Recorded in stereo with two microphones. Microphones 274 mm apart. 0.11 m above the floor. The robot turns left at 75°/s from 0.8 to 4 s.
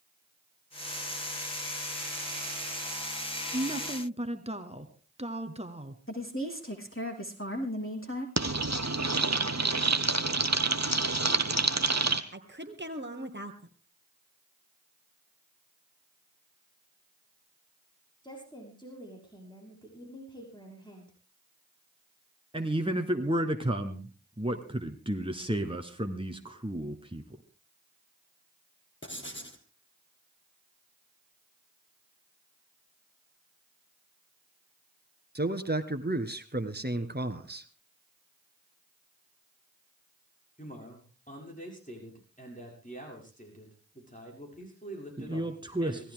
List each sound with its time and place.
3.5 s a woman speaking: 15° right (ahead or behind), 1.4 m; by 6.0 s 20° right (ahead or behind), 1.4 m
6.1 s a woman speaking: 45° left (ahead or behind), 5 m
8.4 s frying: 70° right (ahead or behind), 1.2 m
12.3 s a woman speaking: 40° right (ahead or behind), 2 m
18.2 s a woman speaking: 15° left (ahead or behind), 6.5 m
22.5 s a man speaking: 20° right (ahead or behind), 1.2 m
29.0 s writing: 40° left (ahead or behind), 2.5 m
35.4 s a man speaking: 35° right (ahead or behind), 1.5 m
40.6 s a man speaking: 30° left (ahead or behind), 7.5 m
45.2 s a man speaking: 15° right (ahead or behind), 1.4 m